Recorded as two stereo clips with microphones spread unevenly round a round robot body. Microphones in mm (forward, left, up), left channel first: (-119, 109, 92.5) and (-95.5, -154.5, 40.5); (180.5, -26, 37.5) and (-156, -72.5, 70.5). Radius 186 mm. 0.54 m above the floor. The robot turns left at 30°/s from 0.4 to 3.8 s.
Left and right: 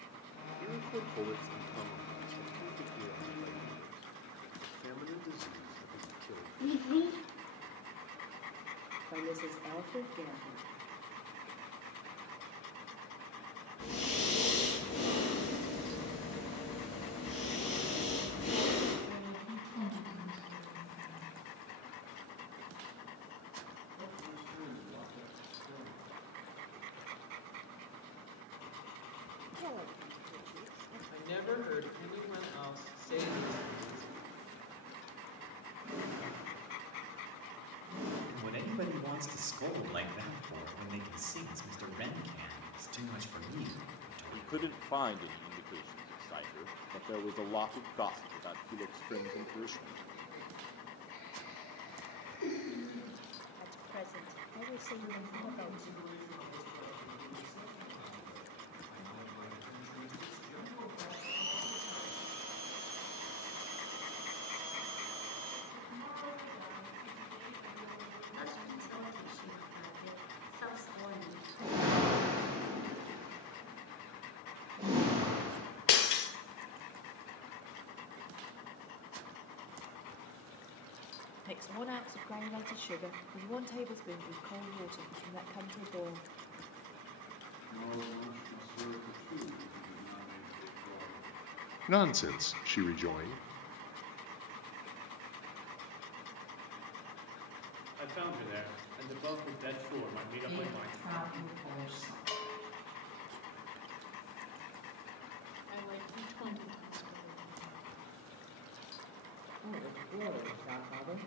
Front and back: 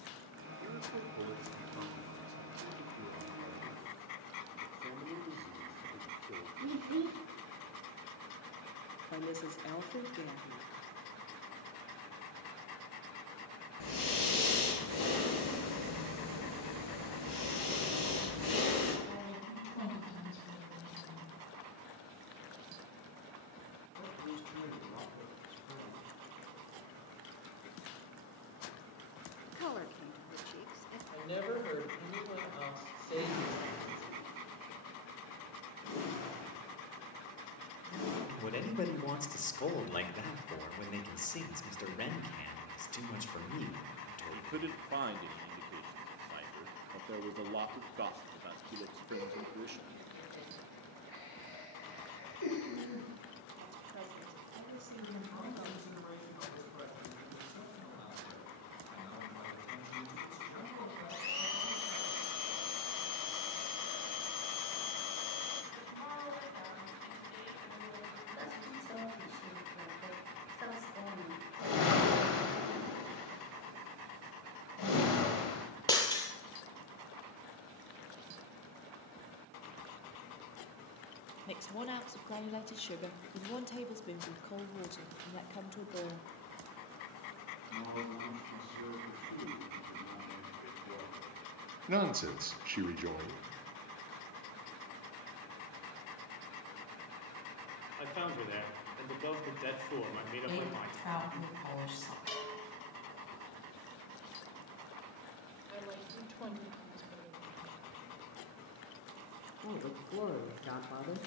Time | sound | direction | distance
0.6 | a man speaking | 150° right | 1.2 m
6.6 | a child speaking | 140° left | 0.7 m
9.1 | a woman speaking | 20° right | 1.4 m
13.8 | breathing | 35° left | 6.5 m
19.1 | a woman speaking | 20° left | 7 m
24.0 | a man speaking | 15° right | 5.5 m
29.5 | a woman speaking | 30° right | 1.1 m
31.1 | a woman speaking | 80° left | 2.5 m
33.1 | a whoosh | 5° right | 6 m
38.3 | a man speaking | 55° right | 2.0 m
44.3 | a man speaking | straight behind | 0.7 m
49.1 | laughter | 60° left | 8 m
53.6 | a woman speaking | 150° left | 0.9 m
55.0 | a man speaking | 60° left | 4.5 m
61.1 | a blender | 15° right | 2.5 m
65.7 | a woman speaking | 15° right | 5.5 m
68.4 | a woman speaking | 105° left | 3 m
71.6 | a whoosh | 15° right | 3.5 m
75.9 | breaking glass | 90° left | 1.7 m
81.5 | a woman speaking | 5° right | 1.0 m
87.7 | a man speaking | 50° left | 8.5 m
91.9 | a man speaking | 130° left | 0.7 m
98.0 | a man speaking | 50° right | 2 m
100.5 | a woman speaking | 15° right | 4 m
102.3 | a bell | 85° left | 3.5 m
105.7 | a woman speaking | 95° left | 1.8 m
109.6 | a man speaking | 35° right | 1.3 m